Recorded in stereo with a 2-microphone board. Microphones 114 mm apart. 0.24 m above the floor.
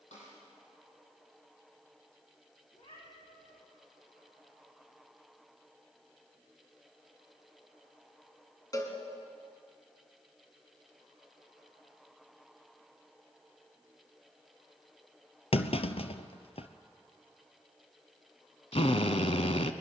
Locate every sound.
0.1 s a snare drum: 80° left, 8 m
2.7 s a cat meowing: 55° left (ahead or behind), 6 m
8.7 s a cowbell: 30° left (ahead or behind), 3 m
15.5 s a clunk: 60° left (ahead or behind), 0.9 m
18.7 s a drill: 60° left (ahead or behind), 1.0 m